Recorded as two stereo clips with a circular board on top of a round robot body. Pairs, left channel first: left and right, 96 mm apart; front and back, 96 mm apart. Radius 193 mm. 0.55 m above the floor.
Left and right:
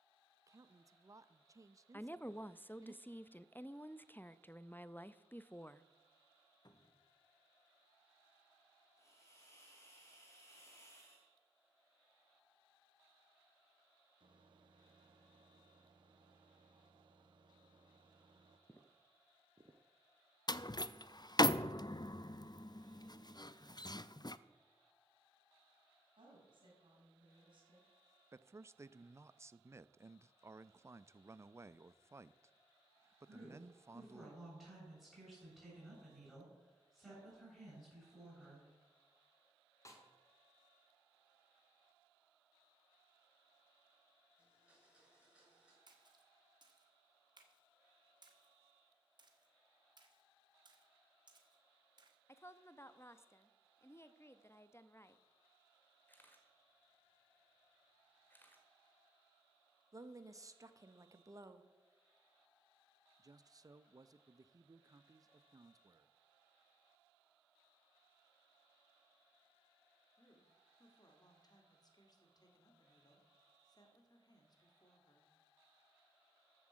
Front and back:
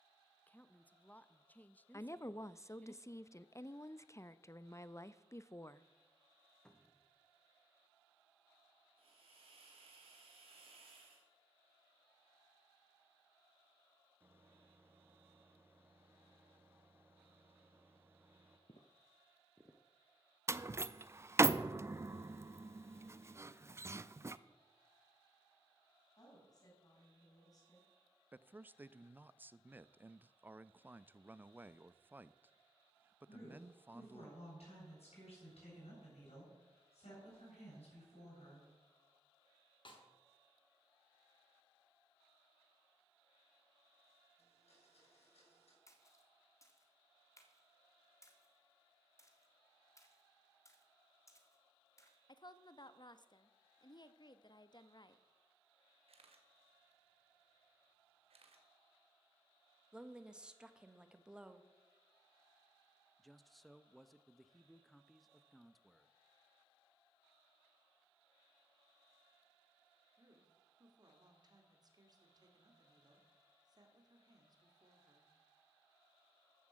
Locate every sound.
0.5 s a woman speaking: 65° right, 0.7 m
1.9 s a woman speaking: 35° left, 0.7 m
6.7 s a cupboard door: 75° left, 1.3 m
9.0 s a hiss: 150° left, 3 m
14.2 s a microwave: 115° right, 1.4 m
18.7 s footsteps: 25° left, 0.6 m; by 19.8 s 130° right, 0.6 m
20.5 s a door slam: 125° left, 0.6 m
26.2 s a woman speaking: 55° right, 5 m
28.3 s a man speaking: 125° right, 0.6 m
33.3 s a woman speaking: straight ahead, 8 m
39.9 s a snare drum: 30° left, 2.5 m
44.4 s a blender: 10° right, 7.5 m
45.9 s a splash: 55° right, 2 m
52.3 s a woman speaking: 30° left, 0.9 m
56.1 s a camera shutter: 160° left, 1.7 m
59.9 s a woman speaking: 105° right, 1.3 m
63.2 s a man speaking: 90° right, 0.7 m
70.2 s a woman speaking: 135° left, 2.5 m